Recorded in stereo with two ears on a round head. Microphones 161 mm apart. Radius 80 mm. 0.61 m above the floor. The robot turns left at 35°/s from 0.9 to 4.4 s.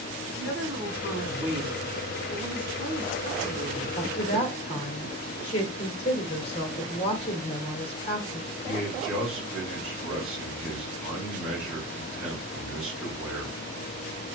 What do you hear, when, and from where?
0.4 s a woman speaking: 110° left, 3 m; by 3.9 s 5° left, 3 m
4.0 s a woman speaking: 45° left (ahead or behind), 1.7 m; by 8.5 s 35° left (ahead or behind), 1.7 m
8.6 s a man speaking: 5° right (ahead or behind), 2.5 m